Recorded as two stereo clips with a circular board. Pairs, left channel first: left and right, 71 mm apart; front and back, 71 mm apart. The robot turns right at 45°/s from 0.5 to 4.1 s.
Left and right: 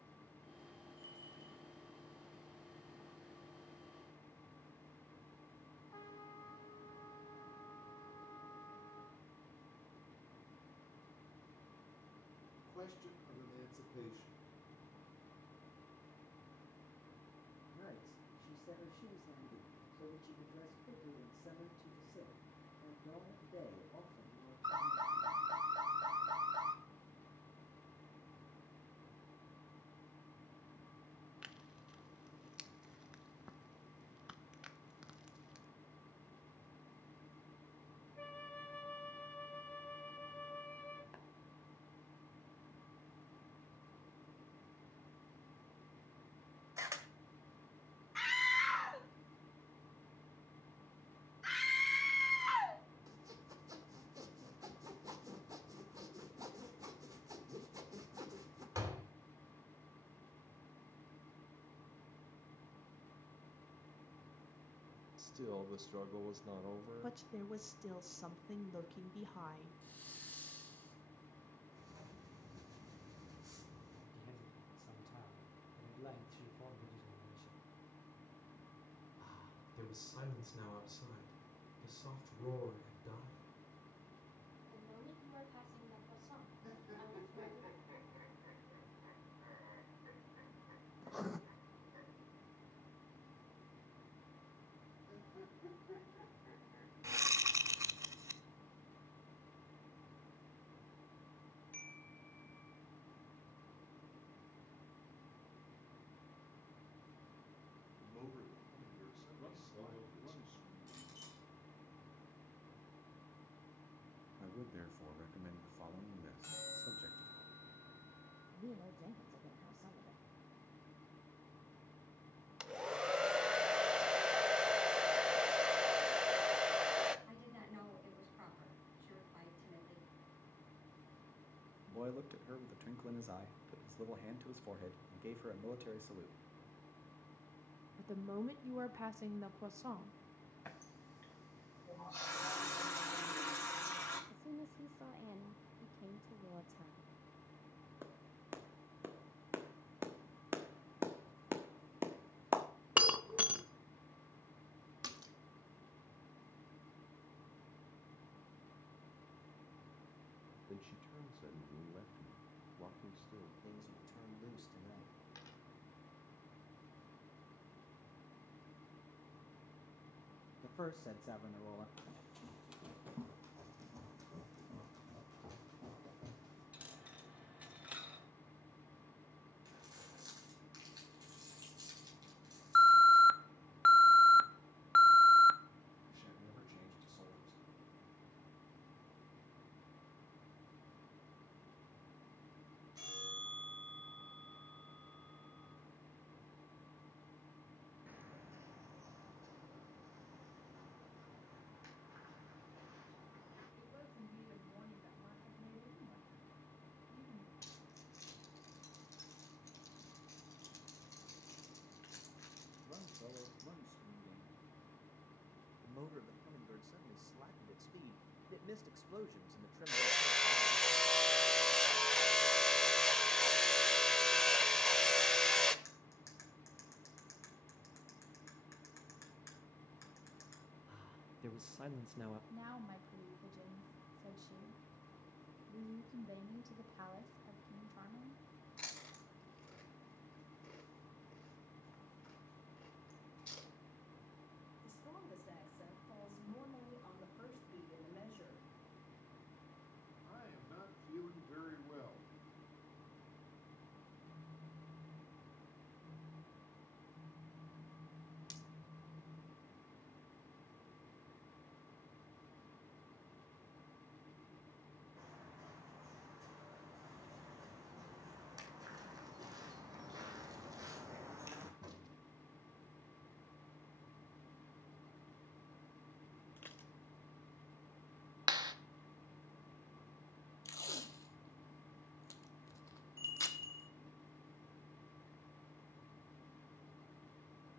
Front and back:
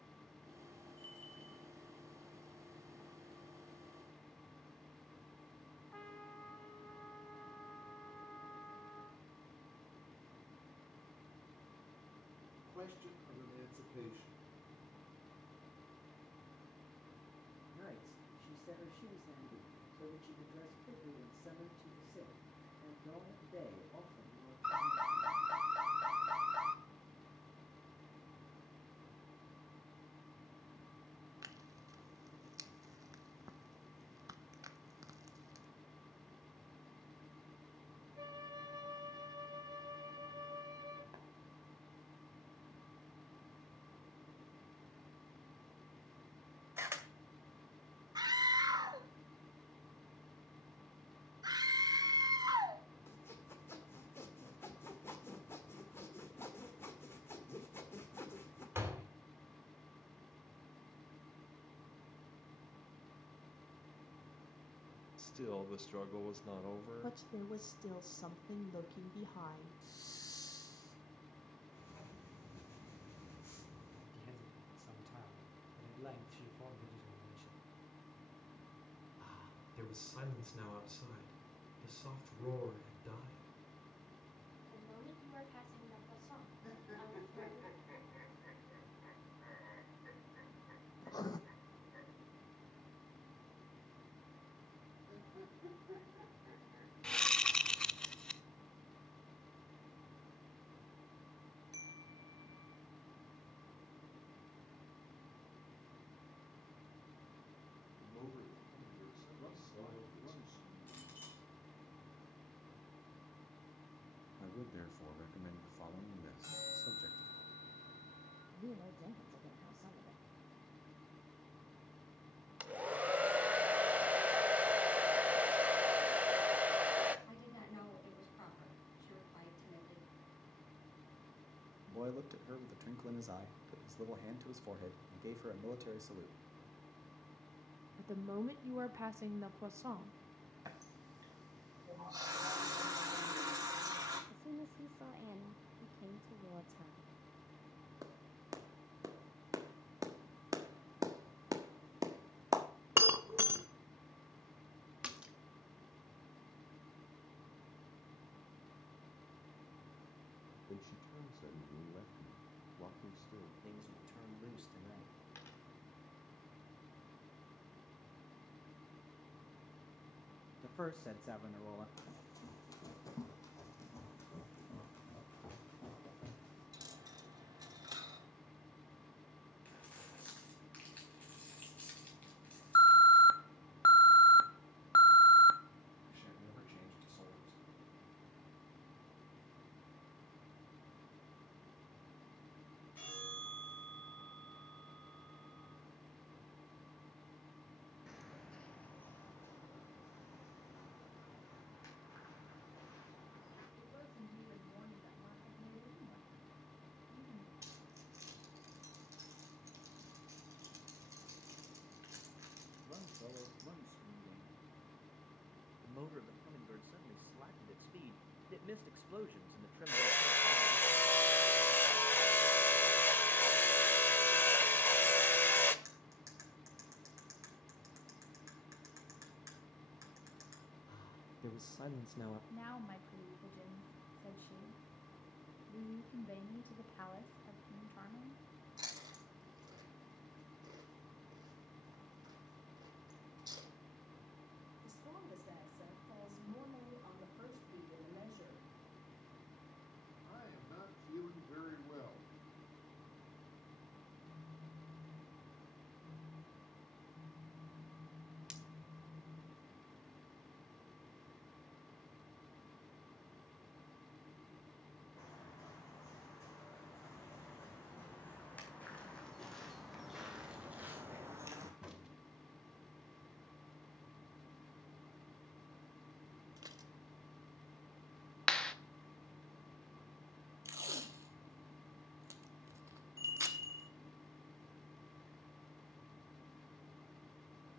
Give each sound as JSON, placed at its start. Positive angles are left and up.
{"t": 1.0, "sound": "a bell", "azimuth_deg": 55, "distance_m": 1.8}
{"t": 5.9, "sound": "a trumpet", "azimuth_deg": 75, "distance_m": 2.5}
{"t": 12.6, "sound": "a man speaking", "azimuth_deg": 120, "distance_m": 3.0}
{"t": 17.7, "sound": "a woman speaking", "azimuth_deg": 85, "distance_m": 2.0}
{"t": 24.6, "sound": "an alarm", "azimuth_deg": -100, "distance_m": 1.1}
{"t": 31.4, "sound": "tearing paper", "azimuth_deg": -165, "distance_m": 0.9}
{"t": 38.2, "sound": "a flute", "azimuth_deg": 160, "distance_m": 1.5}
{"t": 41.1, "sound": "tapping", "azimuth_deg": 180, "distance_m": 1.6}
{"t": 46.8, "sound": "a camera shutter", "azimuth_deg": -130, "distance_m": 1.6}
{"t": 48.1, "sound": "a scream", "azimuth_deg": 180, "distance_m": 0.6}
{"t": 53.1, "sound": "sawing", "azimuth_deg": -55, "distance_m": 1.9}
{"t": 58.8, "sound": "a door slam", "azimuth_deg": -125, "distance_m": 3.0}
{"t": 65.2, "sound": "a man speaking", "azimuth_deg": -80, "distance_m": 0.9}
{"t": 67.0, "sound": "a woman speaking", "azimuth_deg": -5, "distance_m": 1.0}
{"t": 69.8, "sound": "a hiss", "azimuth_deg": 25, "distance_m": 1.8}
{"t": 71.7, "sound": "writing", "azimuth_deg": -55, "distance_m": 4.5}
{"t": 74.1, "sound": "a man speaking", "azimuth_deg": 90, "distance_m": 3.5}
{"t": 79.2, "sound": "a man speaking", "azimuth_deg": 80, "distance_m": 5.0}
{"t": 84.6, "sound": "a woman speaking", "azimuth_deg": -80, "distance_m": 7.0}
{"t": 86.6, "sound": "laughter", "azimuth_deg": -80, "distance_m": 7.0}
{"t": 91.0, "sound": "writing", "azimuth_deg": 0, "distance_m": 1.2}
{"t": 95.1, "sound": "laughter", "azimuth_deg": 135, "distance_m": 3.5}
{"t": 97.0, "sound": "a whoosh", "azimuth_deg": -75, "distance_m": 0.5}
{"t": 101.7, "sound": "a chime", "azimuth_deg": 160, "distance_m": 1.6}
{"t": 108.0, "sound": "a man speaking", "azimuth_deg": 0, "distance_m": 3.0}
{"t": 109.4, "sound": "a man speaking", "azimuth_deg": 15, "distance_m": 2.5}
{"t": 110.9, "sound": "a clink", "azimuth_deg": -60, "distance_m": 6.0}
{"t": 114.4, "sound": "a man speaking", "azimuth_deg": -40, "distance_m": 1.6}
{"t": 116.4, "sound": "a bell", "azimuth_deg": 140, "distance_m": 3.0}
{"t": 118.5, "sound": "a woman speaking", "azimuth_deg": -130, "distance_m": 1.1}
{"t": 122.6, "sound": "a hair dryer", "azimuth_deg": -150, "distance_m": 0.9}
{"t": 127.3, "sound": "a woman speaking", "azimuth_deg": -30, "distance_m": 6.5}
{"t": 131.9, "sound": "a man speaking", "azimuth_deg": -145, "distance_m": 1.3}
{"t": 138.0, "sound": "a woman speaking", "azimuth_deg": -135, "distance_m": 1.1}
{"t": 140.7, "sound": "a running tap", "azimuth_deg": 150, "distance_m": 3.5}
{"t": 144.3, "sound": "a woman speaking", "azimuth_deg": -130, "distance_m": 0.5}
{"t": 148.0, "sound": "a clap", "azimuth_deg": -145, "distance_m": 1.4}
{"t": 153.0, "sound": "breaking glass", "azimuth_deg": -150, "distance_m": 0.9}
{"t": 155.0, "sound": "a splash", "azimuth_deg": -105, "distance_m": 1.5}
{"t": 160.7, "sound": "a man speaking", "azimuth_deg": -15, "distance_m": 0.8}
{"t": 163.6, "sound": "a man speaking", "azimuth_deg": 105, "distance_m": 2.0}
{"t": 165.3, "sound": "a dropped coin", "azimuth_deg": 55, "distance_m": 3.5}
{"t": 170.6, "sound": "a man speaking", "azimuth_deg": 80, "distance_m": 0.8}
{"t": 172.0, "sound": "running footsteps", "azimuth_deg": 30, "distance_m": 1.8}
{"t": 176.7, "sound": "a dropped coin", "azimuth_deg": -160, "distance_m": 2.0}
{"t": 179.7, "sound": "keys jangling", "azimuth_deg": -70, "distance_m": 4.5}
{"t": 182.8, "sound": "an alarm", "azimuth_deg": 10, "distance_m": 0.8}
{"t": 186.1, "sound": "a man speaking", "azimuth_deg": -65, "distance_m": 6.0}
{"t": 192.9, "sound": "a bell", "azimuth_deg": -65, "distance_m": 6.5}
{"t": 198.1, "sound": "footsteps", "azimuth_deg": -110, "distance_m": 1.0}
{"t": 203.7, "sound": "a woman speaking", "azimuth_deg": -30, "distance_m": 6.5}
{"t": 207.6, "sound": "keys jangling", "azimuth_deg": 135, "distance_m": 2.5}
{"t": 212.9, "sound": "a man speaking", "azimuth_deg": -130, "distance_m": 1.0}
{"t": 215.8, "sound": "a man speaking", "azimuth_deg": -120, "distance_m": 1.1}
{"t": 219.9, "sound": "hammering", "azimuth_deg": 20, "distance_m": 0.8}
{"t": 225.8, "sound": "cutlery clinking", "azimuth_deg": 140, "distance_m": 3.5}
{"t": 230.9, "sound": "a man speaking", "azimuth_deg": -10, "distance_m": 0.6}
{"t": 232.5, "sound": "a woman speaking", "azimuth_deg": -65, "distance_m": 1.5}
{"t": 238.8, "sound": "chewing", "azimuth_deg": 165, "distance_m": 4.0}
{"t": 244.8, "sound": "a woman speaking", "azimuth_deg": 155, "distance_m": 4.5}
{"t": 250.2, "sound": "a man speaking", "azimuth_deg": 35, "distance_m": 3.0}
{"t": 254.1, "sound": "a phone buzzing", "azimuth_deg": -80, "distance_m": 7.5}
{"t": 258.5, "sound": "breaking glass", "azimuth_deg": 100, "distance_m": 1.7}
{"t": 265.2, "sound": "footsteps", "azimuth_deg": -45, "distance_m": 5.5}
{"t": 271.8, "sound": "a crack", "azimuth_deg": -100, "distance_m": 1.8}
{"t": 276.6, "sound": "dishes clattering", "azimuth_deg": 150, "distance_m": 1.0}
{"t": 278.5, "sound": "a clap", "azimuth_deg": -80, "distance_m": 0.9}
{"t": 280.6, "sound": "tape being pulled", "azimuth_deg": 135, "distance_m": 1.2}
{"t": 283.2, "sound": "a bell", "azimuth_deg": -135, "distance_m": 1.0}